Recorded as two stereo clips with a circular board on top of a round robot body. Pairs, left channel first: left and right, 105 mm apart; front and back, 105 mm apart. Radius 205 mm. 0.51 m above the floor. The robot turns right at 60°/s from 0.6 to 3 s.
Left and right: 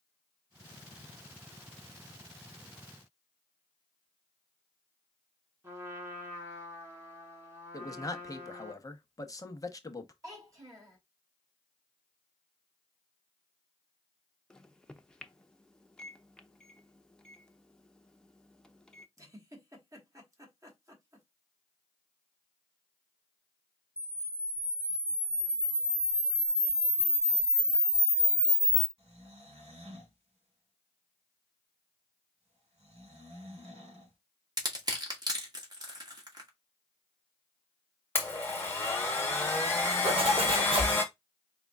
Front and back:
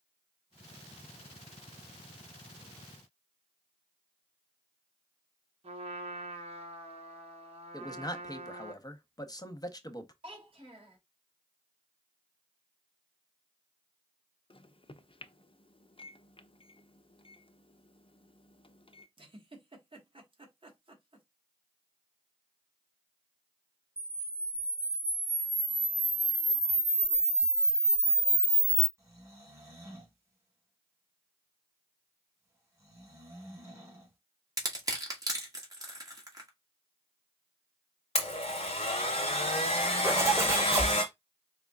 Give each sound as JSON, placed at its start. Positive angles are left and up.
{"t": 5.6, "sound": "a trumpet", "azimuth_deg": -155, "distance_m": 1.5}
{"t": 7.7, "sound": "a man speaking", "azimuth_deg": 45, "distance_m": 1.1}
{"t": 10.2, "sound": "a child speaking", "azimuth_deg": -145, "distance_m": 2.5}
{"t": 14.5, "sound": "a microwave", "azimuth_deg": 10, "distance_m": 0.8}
{"t": 19.2, "sound": "a giggle", "azimuth_deg": -145, "distance_m": 1.6}
{"t": 24.0, "sound": "a camera shutter", "azimuth_deg": -170, "distance_m": 1.0}
{"t": 29.0, "sound": "snoring", "azimuth_deg": -115, "distance_m": 2.5}
{"t": 34.6, "sound": "crushing", "azimuth_deg": -130, "distance_m": 2.0}
{"t": 38.1, "sound": "a blender", "azimuth_deg": 20, "distance_m": 0.7}
{"t": 40.0, "sound": "a zipper", "azimuth_deg": -115, "distance_m": 1.8}